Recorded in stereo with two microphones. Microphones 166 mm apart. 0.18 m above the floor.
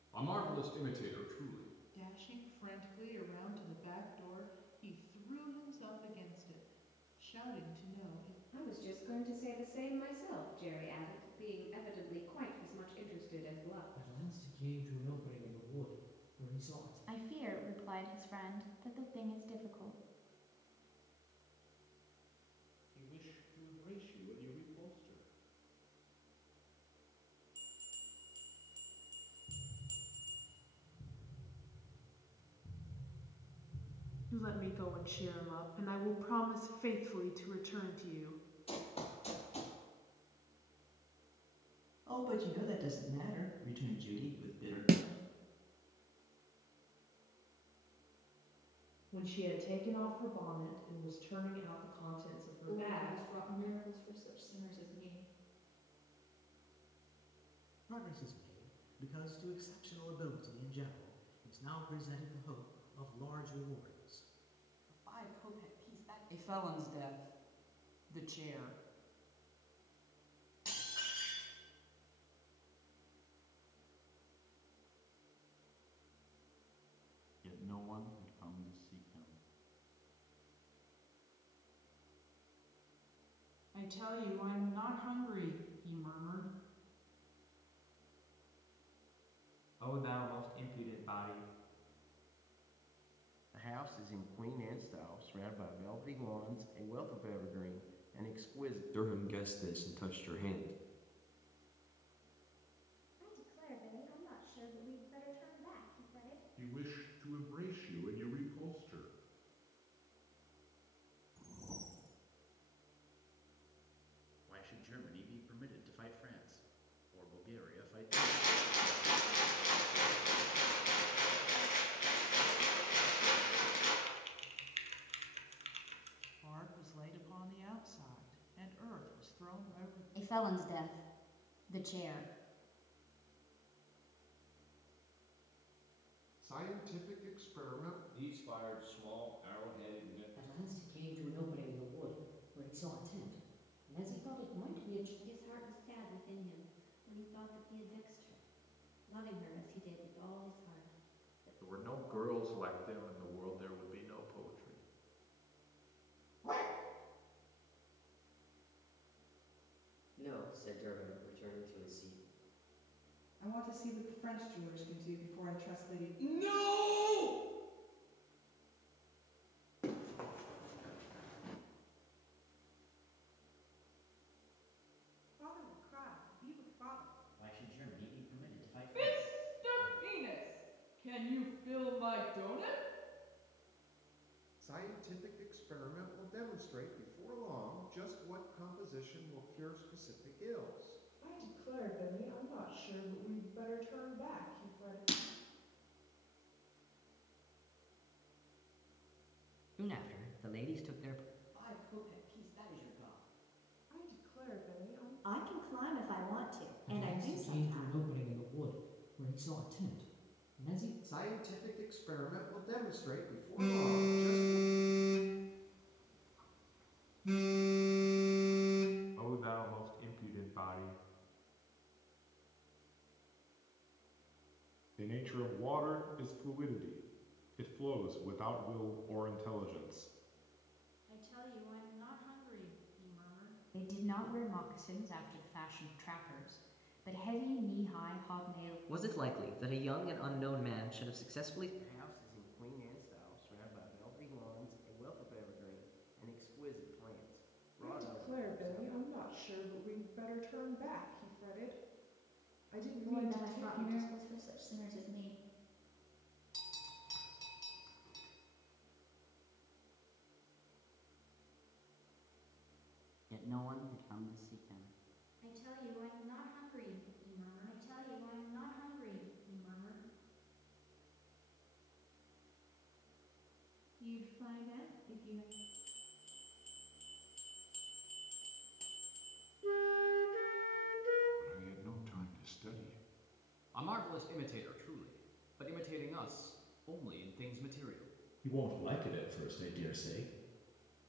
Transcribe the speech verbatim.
A marvelous imitator, truly. Dashing frantically around to the back door, he threw himself against it, shouting to know if I was just going to say the same myself, Jerry added, being evidently quite as much interested as Bluff. At last he came to an opening in the wood, where he saw it. I fear, replied his friend, that the thing is difficult. He wished to embrace you in your repulsor. You let me go and cheer him up, and I will promise faithfully to return to you. Oh, but you know that doesn't matter, returned Judy with bitter grit. When she had taken off her bonnet and was turning out the contents of her the bag, Lord has wrought miracles for such sinners as me. Progress is made because to exceptional ability in general is now presented the hope of large rewards. A five kopeck piece, that... A felon's death. The chair. Yet no one had come to seek him. I tell you, I am not hungry, he murmured. O thou most impudent body. The house is in Queen Anne style, surrounded by velvety lawns, a wealth of evergreen, and exquisite. Durham guessed this and touched her hand. I declare, Betty, I'm not sure but we'd better turn back, he fretted. He wished to embrace you in your repulsor. Why should Germany be permitted to fight France? Or Bulgaria fight Hard was laid upon the outside, and earth was thrown over the... A felon's death. The chair. Scientific experiment. These fired small, arrow-headed missiles. At last he came to an opening in the wood, where he saw a tent, and as he thought it might be a... His heart was sad within him when he thought that he had vexed her, loving her as he did with all his heart. If there were no girls like them in the world, there would be no poetry. No, said Durham, returning to his seat. I want to see what the French jewelers can do before I trust Lady... No! Father will cry. Be with father. Why should Germany be permitted to fight France? Mister Penis! Can you fill my donut? Scientific experiment will demonstrate before long just what composition will cure specific ills. I declare, Betty, I'm not sure but we'd better turn back, he fretted. Soon after, the ladies took their... Five kopeck piece, that is your god. I declare, Betty, I'm... I can climb if I want to, and I do sometimes. He came to an opening in the wood, where he saw a tent, and as he... Scientific experiment will demonstrate before long just... O thou most impudent body. The nature of water is fluidity. It flows without will or intelligence. I tell you, I am not hungry, he murmured. They did not wear moccasins after the fashion of trappers, but heavy, knee-high, hobnailed... Was it likely that a young and unknown man should have successfully... The house is in Queen Anne style, surrounded by velvety lawns, a wealth of evergreen, and exquisite plants. I declare, Betty, I'm not sure but we'd better turn back, he fretted. I didn't mean to take you... Lord, thou hast wrought miracles for such sinners as me. Yet no one had come to seek him. I tell you, I am not hungry, he murmured. I tell you, I am not hungry, he murmured. You'd find out if you... But I had no time to study. A marvelous imitator, truly, but imitating us only in things material. You won't like it at first, I dare say.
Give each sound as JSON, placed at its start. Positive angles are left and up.
{"t": 0.1, "sound": "a man speaking", "side_deg": 25, "distance_m": 1.9}
{"t": 1.9, "sound": "a woman speaking", "side_deg": 50, "distance_m": 2.0}
{"t": 8.5, "sound": "a woman speaking", "side_deg": 70, "distance_m": 3.5}
{"t": 13.9, "sound": "a man speaking", "side_deg": 45, "distance_m": 3.0}
{"t": 17.1, "sound": "a woman speaking", "side_deg": -10, "distance_m": 1.3}
{"t": 22.9, "sound": "a man speaking", "side_deg": 55, "distance_m": 3.5}
{"t": 27.6, "sound": "a bell", "side_deg": -25, "distance_m": 1.1}
{"t": 29.5, "sound": "an explosion", "side_deg": 70, "distance_m": 2.0}
{"t": 34.3, "sound": "a woman speaking", "side_deg": 20, "distance_m": 1.5}
{"t": 38.7, "sound": "running footsteps", "side_deg": 35, "distance_m": 2.0}
{"t": 42.1, "sound": "a man speaking", "side_deg": -25, "distance_m": 1.6}
{"t": 44.9, "sound": "a snare drum", "side_deg": -75, "distance_m": 0.5}
{"t": 49.1, "sound": "a woman speaking", "side_deg": 75, "distance_m": 4.5}
{"t": 52.7, "sound": "a woman speaking", "side_deg": 75, "distance_m": 4.5}
{"t": 57.9, "sound": "a man speaking", "side_deg": 30, "distance_m": 1.9}
{"t": 64.9, "sound": "a man speaking", "side_deg": -15, "distance_m": 1.5}
{"t": 66.3, "sound": "a woman speaking", "side_deg": -20, "distance_m": 1.2}
{"t": 70.7, "sound": "dishes clattering", "side_deg": 60, "distance_m": 4.5}
{"t": 77.4, "sound": "a man speaking", "side_deg": 5, "distance_m": 1.1}
{"t": 83.7, "sound": "a woman speaking", "side_deg": -30, "distance_m": 1.7}
{"t": 89.8, "sound": "a man speaking", "side_deg": 35, "distance_m": 1.9}
{"t": 93.5, "sound": "a man speaking", "side_deg": -10, "distance_m": 1.0}
{"t": 98.9, "sound": "a man speaking", "side_deg": 10, "distance_m": 1.1}
{"t": 103.2, "sound": "a woman speaking", "side_deg": 15, "distance_m": 3.5}
{"t": 106.6, "sound": "a man speaking", "side_deg": -15, "distance_m": 2.0}
{"t": 111.4, "sound": "a whoosh", "side_deg": -20, "distance_m": 0.7}
{"t": 114.5, "sound": "a man speaking", "side_deg": 0, "distance_m": 2.0}
{"t": 118.1, "sound": "a rattle", "side_deg": 60, "distance_m": 3.0}
{"t": 124.1, "sound": "typing on a keyboard", "side_deg": -45, "distance_m": 0.9}
{"t": 126.4, "sound": "a woman speaking", "side_deg": -5, "distance_m": 1.2}
{"t": 130.2, "sound": "a woman speaking", "side_deg": 20, "distance_m": 1.1}
{"t": 136.4, "sound": "a man speaking", "side_deg": -10, "distance_m": 1.9}
{"t": 138.1, "sound": "a man speaking", "side_deg": -40, "distance_m": 2.5}
{"t": 140.4, "sound": "a man speaking", "side_deg": -15, "distance_m": 4.5}
{"t": 145.2, "sound": "a woman speaking", "side_deg": 65, "distance_m": 5.0}
{"t": 151.6, "sound": "a man speaking", "side_deg": 5, "distance_m": 2.5}
{"t": 156.4, "sound": "a dog barking", "side_deg": 20, "distance_m": 3.5}
{"t": 160.2, "sound": "a man speaking", "side_deg": 60, "distance_m": 4.5}
{"t": 163.4, "sound": "a woman speaking", "side_deg": 80, "distance_m": 5.5}
{"t": 166.2, "sound": "a shout", "side_deg": 75, "distance_m": 4.5}
{"t": 169.8, "sound": "running footsteps", "side_deg": 15, "distance_m": 4.5}
{"t": 175.4, "sound": "a woman speaking", "side_deg": -15, "distance_m": 3.0}
{"t": 177.4, "sound": "a man speaking", "side_deg": 75, "distance_m": 5.0}
{"t": 178.9, "sound": "a shout", "side_deg": -45, "distance_m": 1.5}
{"t": 184.6, "sound": "a man speaking", "side_deg": -20, "distance_m": 2.5}
{"t": 191.2, "sound": "a woman speaking", "side_deg": 45, "distance_m": 4.0}
{"t": 195.1, "sound": "breaking glass", "side_deg": 40, "distance_m": 1.0}
{"t": 199.8, "sound": "a man speaking", "side_deg": -5, "distance_m": 1.3}
{"t": 201.4, "sound": "a man speaking", "side_deg": -55, "distance_m": 2.0}
{"t": 203.9, "sound": "a woman speaking", "side_deg": 15, "distance_m": 2.5}
{"t": 205.2, "sound": "a woman speaking", "side_deg": -40, "distance_m": 2.0}
{"t": 206.9, "sound": "a man speaking", "side_deg": 35, "distance_m": 1.2}
{"t": 211.0, "sound": "a man speaking", "side_deg": 30, "distance_m": 1.9}
{"t": 213.6, "sound": "a phone buzzing", "side_deg": -5, "distance_m": 1.4}
{"t": 219.2, "sound": "a man speaking", "side_deg": 30, "distance_m": 1.5}
{"t": 225.0, "sound": "a man speaking", "side_deg": -10, "distance_m": 1.0}
{"t": 231.1, "sound": "a woman speaking", "side_deg": -30, "distance_m": 2.5}
{"t": 233.7, "sound": "a woman speaking", "side_deg": 20, "distance_m": 1.1}
{"t": 238.9, "sound": "a man speaking", "side_deg": 5, "distance_m": 1.5}
{"t": 241.8, "sound": "a man speaking", "side_deg": 15, "distance_m": 1.6}
{"t": 247.8, "sound": "a woman speaking", "side_deg": -60, "distance_m": 2.0}
{"t": 253.1, "sound": "a woman speaking", "side_deg": -20, "distance_m": 3.0}
{"t": 256.5, "sound": "a bell", "side_deg": 25, "distance_m": 1.8}
{"t": 263.3, "sound": "a man speaking", "side_deg": -20, "distance_m": 1.1}
{"t": 265.4, "sound": "a woman speaking", "side_deg": -65, "distance_m": 3.0}
{"t": 267.7, "sound": "a woman speaking", "side_deg": 10, "distance_m": 3.5}
{"t": 274.0, "sound": "a woman speaking", "side_deg": -10, "distance_m": 1.8}
{"t": 275.5, "sound": "a bell", "side_deg": 0, "distance_m": 2.5}
{"t": 279.6, "sound": "a flute", "side_deg": -55, "distance_m": 1.0}
{"t": 281.4, "sound": "a man speaking", "side_deg": 5, "distance_m": 1.9}
{"t": 283.7, "sound": "a man speaking", "side_deg": -15, "distance_m": 1.2}
{"t": 288.4, "sound": "a man speaking", "side_deg": 60, "distance_m": 2.0}